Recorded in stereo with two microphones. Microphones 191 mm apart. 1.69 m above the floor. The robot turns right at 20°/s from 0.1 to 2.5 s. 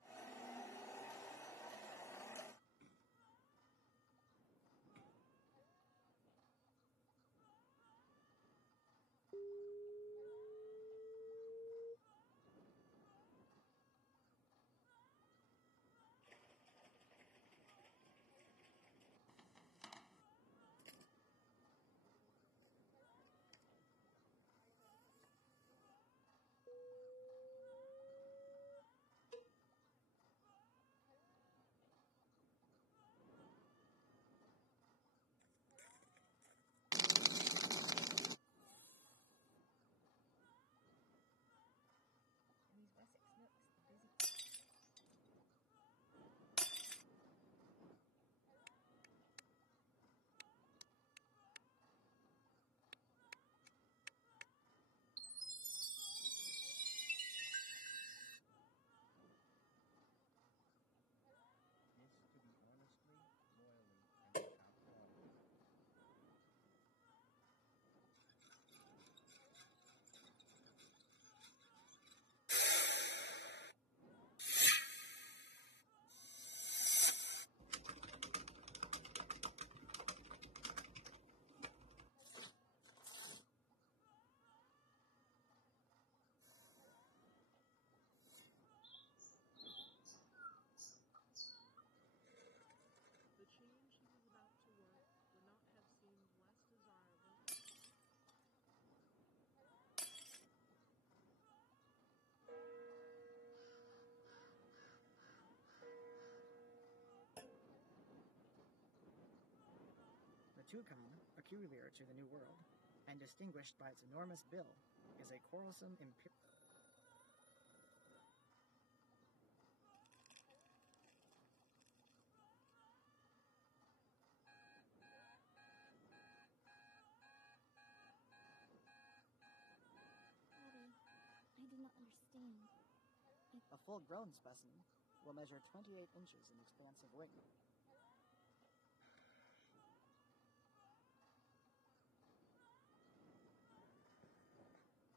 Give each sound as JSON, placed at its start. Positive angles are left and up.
{"t": 2.8, "sound": "a door slam", "side_deg": -70}
{"t": 9.3, "sound": "an alarm", "side_deg": 25}
{"t": 16.2, "sound": "a splash", "side_deg": 5}
{"t": 19.3, "sound": "a crack", "side_deg": 0}
{"t": 20.8, "sound": "dishes clattering", "side_deg": -15}
{"t": 26.7, "sound": "an alarm", "side_deg": 35}
{"t": 29.3, "sound": "a cowbell", "side_deg": 40}
{"t": 35.4, "sound": "footsteps", "side_deg": -75}
{"t": 36.9, "sound": "frying", "side_deg": -20}
{"t": 38.5, "sound": "laughter", "side_deg": 10}
{"t": 42.7, "sound": "a woman speaking", "side_deg": -60}
{"t": 44.2, "sound": "breaking glass", "side_deg": 5}
{"t": 48.7, "sound": "a clap", "side_deg": -60}
{"t": 55.2, "sound": "a chime", "side_deg": -45}
{"t": 61.9, "sound": "a man speaking", "side_deg": 75}
{"t": 64.3, "sound": "a thud", "side_deg": 45}
{"t": 68.2, "sound": "a squeak", "side_deg": -75}
{"t": 72.5, "sound": "a whoosh", "side_deg": 65}
{"t": 77.6, "sound": "typing on a keyboard", "side_deg": -35}
{"t": 82.2, "sound": "tearing paper", "side_deg": 20}
{"t": 86.4, "sound": "a whoosh", "side_deg": -20}
{"t": 88.8, "sound": "a bird", "side_deg": 75}
{"t": 91.9, "sound": "crushing", "side_deg": -65}
{"t": 93.4, "sound": "a woman speaking", "side_deg": 5}
{"t": 97.5, "sound": "breaking glass", "side_deg": 5}
{"t": 102.4, "sound": "a bell", "side_deg": -75}
{"t": 107.4, "sound": "a clunk", "side_deg": -10}
{"t": 110.6, "sound": "a man speaking", "side_deg": -80}
{"t": 116.4, "sound": "a phone ringing", "side_deg": -25}
{"t": 119.9, "sound": "crumpling", "side_deg": -45}
{"t": 124.5, "sound": "an alarm clock", "side_deg": -10}
{"t": 130.6, "sound": "a woman speaking", "side_deg": -35}
{"t": 133.7, "sound": "a man speaking", "side_deg": 25}
{"t": 139.0, "sound": "a gunshot", "side_deg": 80}
{"t": 143.8, "sound": "footsteps", "side_deg": 60}